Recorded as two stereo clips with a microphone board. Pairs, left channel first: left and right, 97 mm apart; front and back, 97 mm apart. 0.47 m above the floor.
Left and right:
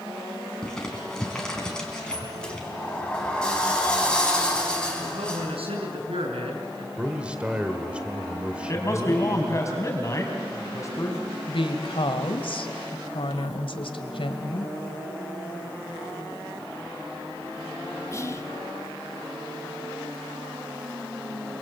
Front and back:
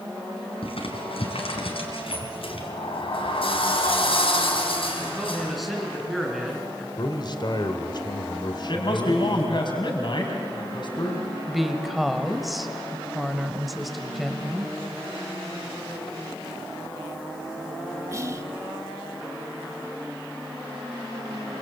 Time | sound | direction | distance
0.6 | crumpling | 5° left | 4 m
2.1 | a sliding door | 10° left | 3.5 m
5.0 | a man speaking | 90° right | 5 m
7.0 | a man speaking | 15° right | 1.9 m
8.7 | a man speaking | 30° left | 4 m
11.5 | a woman speaking | 90° left | 2 m
18.1 | whispering | 135° left | 1.3 m